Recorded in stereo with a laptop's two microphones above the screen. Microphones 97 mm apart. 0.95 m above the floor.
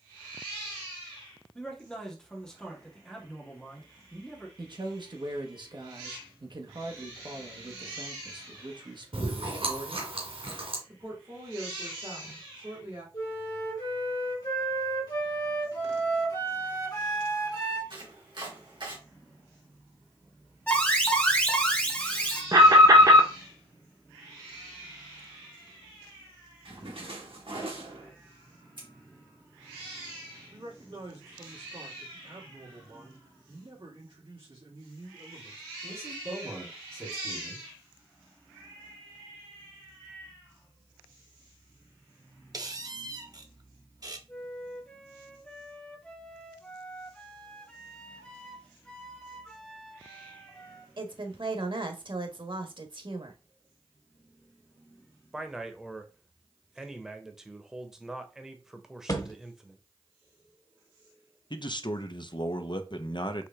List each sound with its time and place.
1.6 s a man speaking: 5° left (ahead or behind), 1.2 m
4.6 s a man speaking: 55° right (ahead or behind), 1.0 m
9.1 s chewing: 75° right (ahead or behind), 2.5 m
10.9 s a woman speaking: 35° right (ahead or behind), 2.5 m
13.1 s a flute: 45° left (ahead or behind), 1.9 m
17.9 s chopping: 55° right (ahead or behind), 1.9 m
20.7 s an alarm: 10° left (ahead or behind), 1.6 m
22.5 s an alarm: 40° right (ahead or behind), 1.0 m
26.6 s a splash: 70° right (ahead or behind), 1.4 m
28.8 s scissors: 55° right (ahead or behind), 2 m
30.5 s a man speaking: 65° right (ahead or behind), 2.5 m
35.8 s a man speaking: 35° right (ahead or behind), 2.5 m
42.5 s a squeak: 40° right (ahead or behind), 0.8 m
44.3 s a flute: 10° left (ahead or behind), 0.8 m
51.0 s a woman speaking: 60° right (ahead or behind), 1.1 m
55.3 s a man speaking: 5° right (ahead or behind), 0.9 m
59.1 s a thud: 40° left (ahead or behind), 1.0 m
61.5 s a man speaking: 50° left (ahead or behind), 0.5 m